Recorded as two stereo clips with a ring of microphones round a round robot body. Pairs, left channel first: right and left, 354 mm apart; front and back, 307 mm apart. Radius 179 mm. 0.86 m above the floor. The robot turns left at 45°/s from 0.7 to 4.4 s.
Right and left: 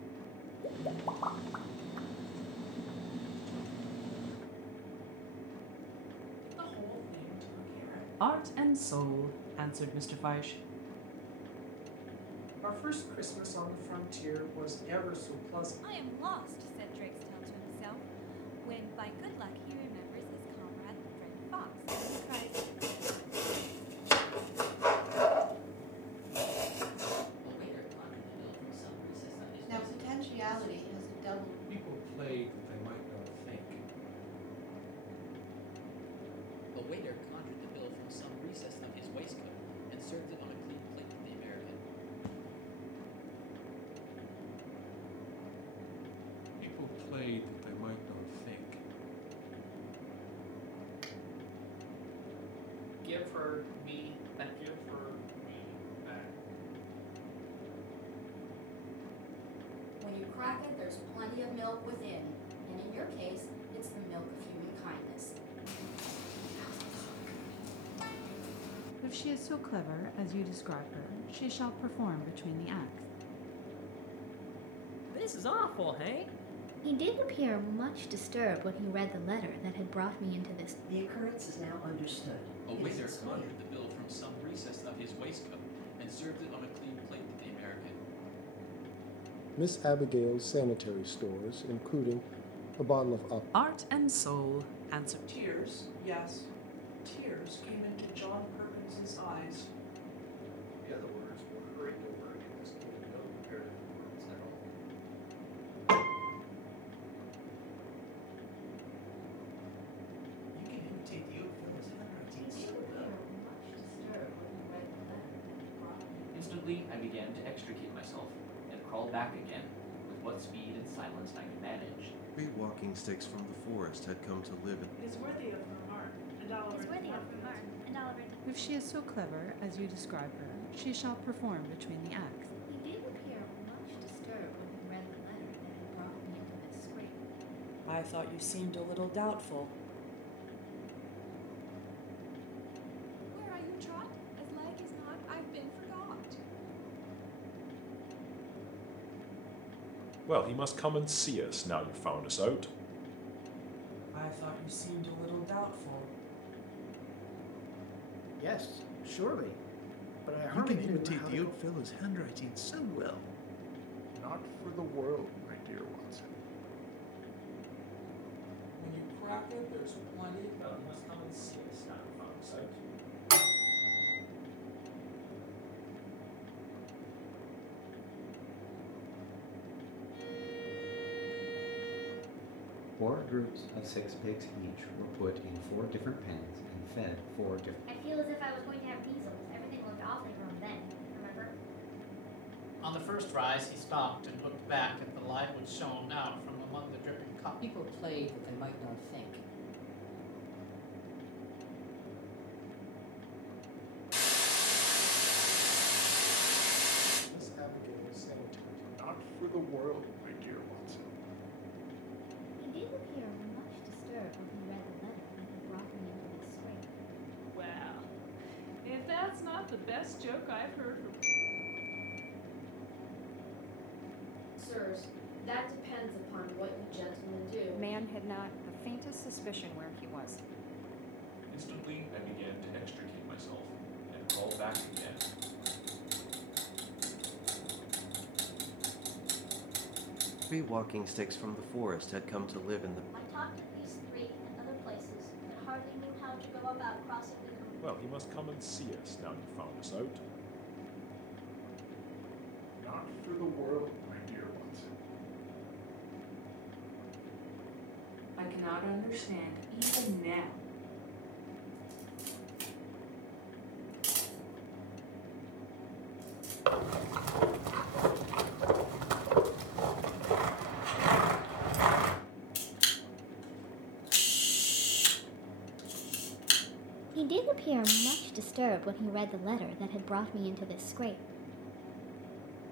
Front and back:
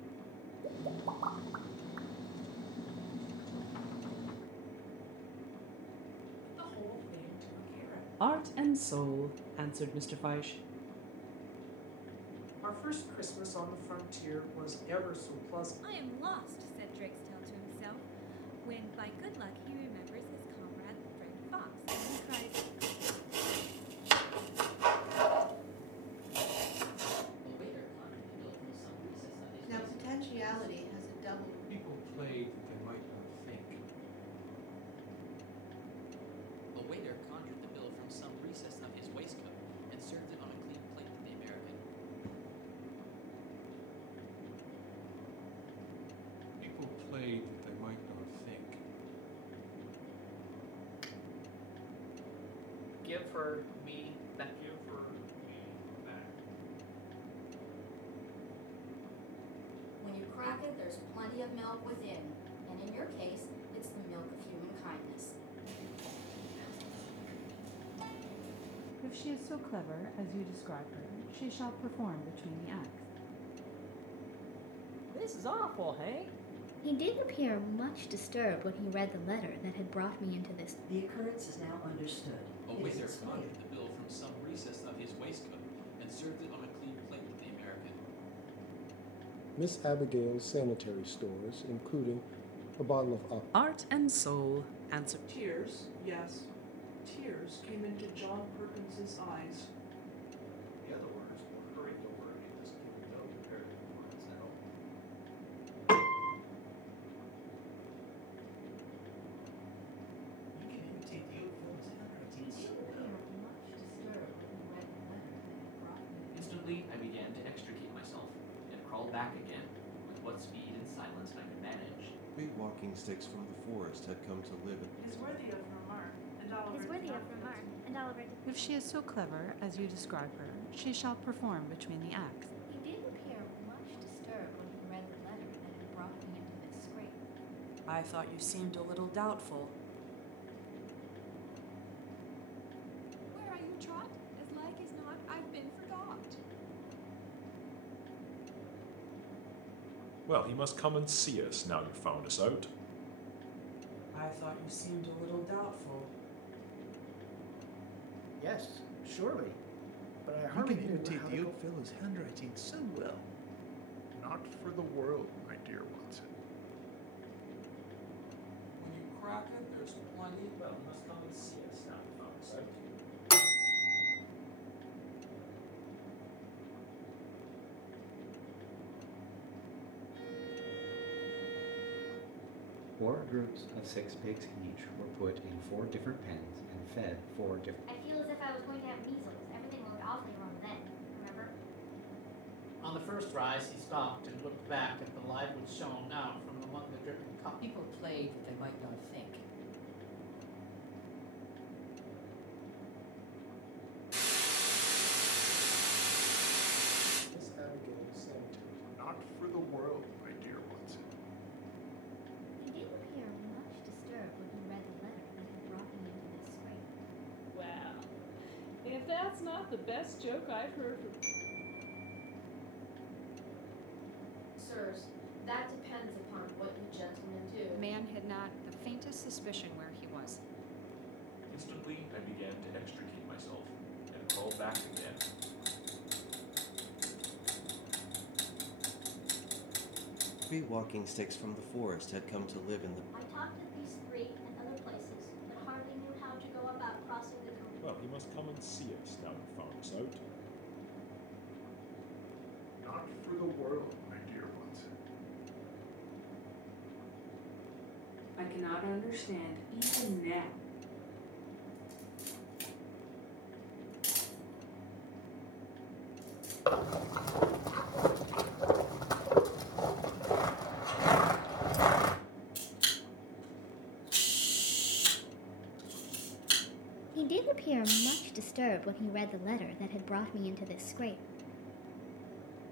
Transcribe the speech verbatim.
Art and soul, answered Mister Fyshe. Our first Christmas on the frontier was ever so pleasant. I am lost, said Drakestail to himself, when by good luck he remembers his comrade the Red Fox, and he cries, now potentiality has a double... People play that they might not think. A waiter conjured the bill from some recess of his waistcoat and served it on a clean plate for the American. People played that they might not think. Give her me that. Give her me that. When you crack it, there's plenty of milk within, and in your case, it's the milk of human kindness. If she is so clever as you describe her, she shall perform between the acts. This is awful, hey? He did appear much disturbed when he read the letter that had brought me into this. The occurrence is now understood. A waiter conjured the bill from some recess of his waistcoat and served it on a clean plate to the American. Miss Abigail's sanitary stores, including a bottle of up. Art and soul, answered. Tears, yes. Tears came into John Perkins's eyes. The other words were hurried over again this no comparative words now. You can imitate the old voice handwriting so well. Instantly, I began to extricate myself and crawl back again with what speed and silence I could manage. Great walking sticks from the forest had come to live in. It is worthy of remark, and Oliver. Is worthy of remark, and Oliver. If she is so clever as you describe her, she shall perform between the acts. He did appear much disturbed when he read the letter that had brought me into this scrape. I thought you seemed a little doubtful. Where are you, Trot? As like as not, I've been forgot. Well, he must come and see us now you've found us out. I thought you seemed a little doubtful. Yes, surely. But I hardly knew how to fill his handwriting so well. Not for the world, my dear Watson. When you crack it, there's plenty. Well, you must come and see us now you found us out. Four groups of six pigs each were put in four different pens and fed four different... I feel as if I was going to have measles. Everything looked awfully wrong then, remember? On the first rise, he stopped and looked back at the light which shone out from among the dripping cups. People played that they might not think. Miss Abigail's sanitary. Not for the world, my dear Watson. He did appear much disturbed when he read the letter that had brought me into this scrape. Well, if that's not the best joke I've heard from... Sirs, that depends upon what you gentlemen do. The man had not the faintest suspicion where he was. Instantly, I began to extricate myself and crawl back again. Three walking sticks from the forest had come to live in the... I talked at these three and other places, and hardly knew how to go about crossing the... Well, he must come and see us now you found us out. Not for the world, my dear Watson. I cannot understand even now. He did appear much disturbed when he read the letter that had brought me into this scrape.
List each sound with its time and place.
0.6 s a pop: 145° right, 0.8 m; by 2.1 s 155° left, 0.8 m
6.4 s a woman speaking: 40° left, 5.5 m
8.2 s a woman speaking: 110° left, 0.8 m
12.6 s a woman speaking: 25° left, 3.5 m
15.8 s a woman speaking: 125° left, 1.1 m
21.9 s chopping: 175° right, 1.2 m
27.4 s a man speaking: 85° right, 3 m
29.7 s a woman speaking: 55° left, 3.5 m
31.7 s a man speaking: 5° left, 6.5 m
36.8 s a man speaking: 155° right, 1.4 m
42.2 s an explosion: 65° right, 0.7 m
46.6 s a man speaking: 135° right, 1.2 m
51.0 s a finger snap: 50° left, 2 m
53.0 s a man speaking: 45° left, 2.5 m
54.5 s a man speaking: 30° left, 6.5 m
60.0 s a woman speaking: 15° left, 6.5 m
65.7 s whispering: 115° right, 0.6 m
69.0 s a woman speaking: 80° right, 0.5 m
75.1 s a man speaking: 110° right, 0.5 m
76.8 s a woman speaking: 45° left, 1.0 m
80.9 s a man speaking: 5° right, 5 m
82.7 s a man speaking: 35° right, 2.5 m
89.6 s a man speaking: 40° right, 0.5 m
93.5 s a woman speaking: 130° left, 0.5 m
95.3 s a woman speaking: 65° right, 4.5 m
100.8 s a man speaking: 25° left, 7 m
105.9 s a piano: 60° left, 1.8 m
110.5 s a man speaking: 45° right, 5.5 m
112.4 s a woman speaking: 45° right, 4 m
116.3 s a man speaking: 5° left, 5.5 m
122.4 s a man speaking: 120° right, 0.6 m
125.0 s a woman speaking: 20° right, 3 m
126.7 s a woman speaking: 95° left, 1.4 m
128.5 s a woman speaking: 145° left, 0.7 m
132.7 s a woman speaking: 150° right, 2 m
137.9 s a woman speaking: 160° right, 0.9 m
143.3 s a woman speaking: 145° left, 1.3 m
150.3 s a man speaking: straight behind, 1.1 m
154.1 s a woman speaking: 40° left, 6.5 m
158.4 s a man speaking: 135° right, 1.0 m
160.5 s a man speaking: 130° right, 0.6 m
164.2 s a man speaking: 165° left, 0.8 m
168.8 s a woman speaking: 20° right, 3 m
170.6 s a man speaking: 45° left, 3 m
173.3 s a bell: 75° left, 2.5 m
180.1 s a violin: 40° right, 2.5 m
183.0 s a man speaking: 130° right, 0.9 m
187.9 s a woman speaking: 20° left, 5.5 m
192.8 s a man speaking: 85° right, 3 m
197.6 s a man speaking: 15° right, 2.5 m
204.1 s a hiss: 65° right, 3 m
207.3 s a man speaking: 120° right, 1.8 m
208.9 s a man speaking: 20° left, 1.5 m
212.6 s a woman speaking: 150° right, 1.0 m
217.5 s a woman speaking: 70° left, 0.9 m
221.2 s a chime: 25° right, 3.5 m
224.6 s a woman speaking: 20° right, 3.5 m
227.7 s a woman speaking: 170° right, 0.7 m
231.5 s a man speaking: 40° left, 3 m
234.3 s ticking: 55° left, 3 m
240.5 s a man speaking: 10° left, 0.7 m
243.1 s a woman speaking: 10° left, 7 m
247.8 s a man speaking: straight ahead, 0.6 m
252.8 s a man speaking: 20° left, 2.0 m
258.4 s a woman speaking: 55° left, 3 m
259.8 s a camera shutter: 50° left, 4.5 m
266.7 s breathing: 75° left, 0.9 m
272.6 s a camera shutter: 75° right, 2 m
277.1 s a woman speaking: 30° left, 0.6 m